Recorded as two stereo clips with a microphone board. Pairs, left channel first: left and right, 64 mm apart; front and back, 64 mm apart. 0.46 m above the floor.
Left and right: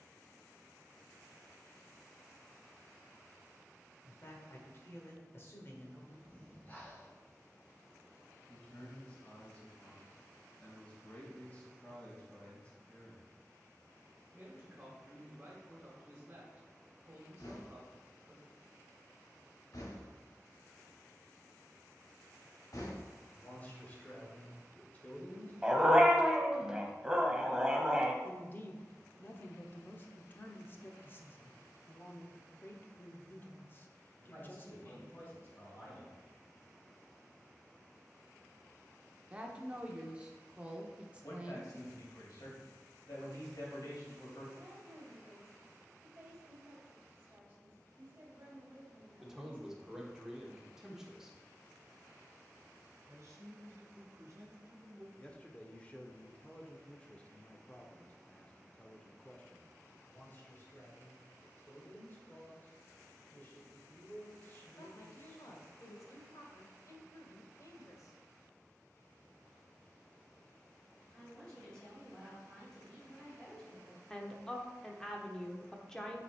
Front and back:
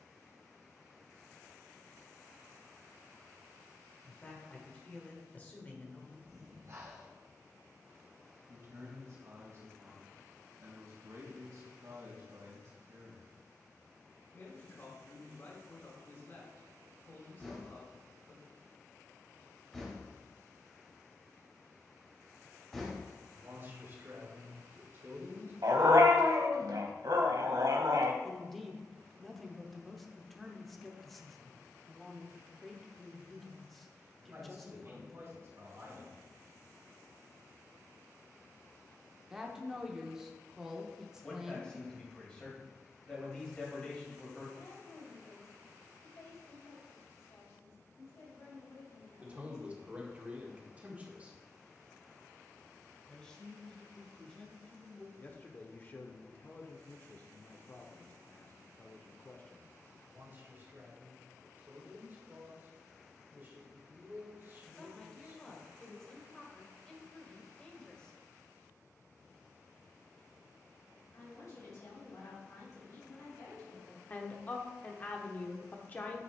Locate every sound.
4.0 s a man speaking: 55° left, 1.6 m
6.2 s breathing: 150° left, 2.5 m
8.5 s a man speaking: 155° left, 2.5 m
14.3 s a man speaking: 25° right, 2 m
17.4 s knocking: 85° left, 1.5 m
23.3 s a man speaking: 145° left, 1.4 m
25.6 s a dog barking: 170° right, 0.9 m
28.2 s a man speaking: 85° left, 0.9 m
34.2 s a man speaking: 140° left, 3.5 m
39.3 s a woman speaking: 115° right, 0.7 m
41.2 s a man speaking: 70° left, 2.5 m
44.6 s a woman speaking: 30° right, 2.5 m
49.2 s a man speaking: 160° right, 1.3 m
53.1 s a man speaking: 70° right, 1.6 m
55.2 s a man speaking: 35° left, 0.8 m
60.1 s a man speaking: 135° left, 2 m
64.8 s a woman speaking: 75° left, 1.4 m
71.1 s a woman speaking: 10° left, 3.5 m
74.1 s a woman speaking: 20° left, 0.9 m